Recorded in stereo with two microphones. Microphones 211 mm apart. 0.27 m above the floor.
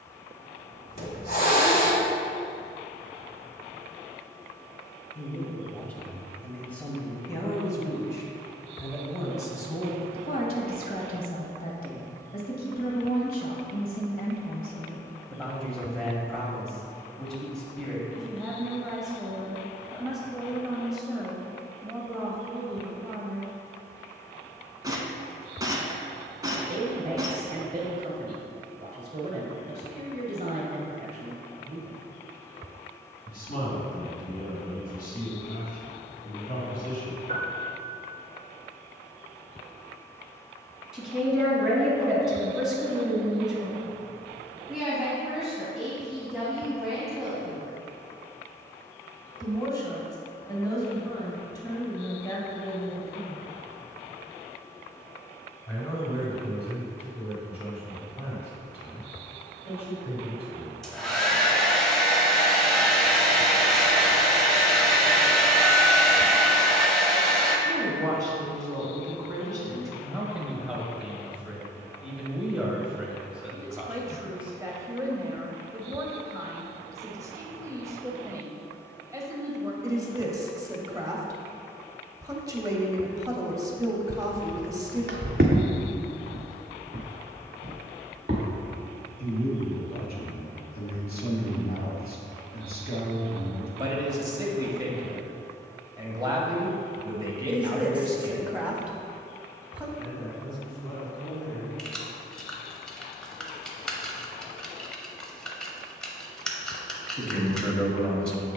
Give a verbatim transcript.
Ooh, the water. And suddenly the arrow was reached, and at once the sword. Bart had described himself effectively as the keeper of a wine shop in the same empire city. The boundaries of Van province, which each spirit. If you have no rice boiler, but must boil it on the stove, more broth will be required. Paved banks and built company. Watches for the men of superior design and professional behavior. He smiled at them together beneath his sea of passion, and the composition. Takeda ready equipped and brisker blue than usual. We are headquarters for A P W brand toilet paper. The more shots, and those behind turned in their calculating activity. I am unaware that there was any particular conjunction of planets at the time. How should they be today? Harry watched the result with incredulity. Wait, how can you help being afraid? Even we are afraid, said It the is quite costume. true that here and there the dwarf kind is a distinctly useful thing, as in the dwarf. It is this, said Kraft, punctuating a puddle of spilled coffee with a stiff. He knew watching him, and made sundry mouths, and scowled mournfully. But it is a sickly figure, and gladly would they get out this, of their skin. Said Kraft. Pun- and that must have flattered poor Harry. The game turned over on us.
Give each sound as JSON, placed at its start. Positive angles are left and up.
{"t": 0.9, "sound": "a hiss", "side_deg": 45, "distance_m": 1.6}
{"t": 5.2, "sound": "a man speaking", "side_deg": 10, "distance_m": 1.4}
{"t": 7.3, "sound": "a man speaking", "side_deg": 15, "distance_m": 1.5}
{"t": 10.1, "sound": "a woman speaking", "side_deg": 45, "distance_m": 1.4}
{"t": 15.3, "sound": "a man speaking", "side_deg": 5, "distance_m": 1.0}
{"t": 18.1, "sound": "a woman speaking", "side_deg": 0, "distance_m": 1.0}
{"t": 24.8, "sound": "a rattle", "side_deg": -20, "distance_m": 0.7}
{"t": 26.7, "sound": "a woman speaking", "side_deg": -30, "distance_m": 1.0}
{"t": 33.3, "sound": "a man speaking", "side_deg": 45, "distance_m": 1.7}
{"t": 37.3, "sound": "a piano", "side_deg": -35, "distance_m": 0.8}
{"t": 40.9, "sound": "a woman speaking", "side_deg": -5, "distance_m": 2.0}
{"t": 44.7, "sound": "a woman speaking", "side_deg": -5, "distance_m": 1.8}
{"t": 49.4, "sound": "a woman speaking", "side_deg": 20, "distance_m": 1.7}
{"t": 55.7, "sound": "a man speaking", "side_deg": 25, "distance_m": 1.7}
{"t": 60.8, "sound": "a hair dryer", "side_deg": 0, "distance_m": 1.3}
{"t": 67.7, "sound": "a woman speaking", "side_deg": -15, "distance_m": 2.0}
{"t": 70.0, "sound": "a man speaking", "side_deg": -5, "distance_m": 1.3}
{"t": 73.5, "sound": "a woman speaking", "side_deg": -15, "distance_m": 0.9}
{"t": 79.8, "sound": "a woman speaking", "side_deg": -20, "distance_m": 0.9}
{"t": 84.1, "sound": "footsteps", "side_deg": -65, "distance_m": 0.6}
{"t": 89.2, "sound": "a man speaking", "side_deg": 45, "distance_m": 1.4}
{"t": 93.8, "sound": "a man speaking", "side_deg": -20, "distance_m": 1.1}
{"t": 97.5, "sound": "a woman speaking", "side_deg": -5, "distance_m": 1.2}
{"t": 100.0, "sound": "a man speaking", "side_deg": 20, "distance_m": 2.0}
{"t": 101.8, "sound": "keys jangling", "side_deg": 5, "distance_m": 0.9}
{"t": 107.2, "sound": "a man speaking", "side_deg": 5, "distance_m": 0.9}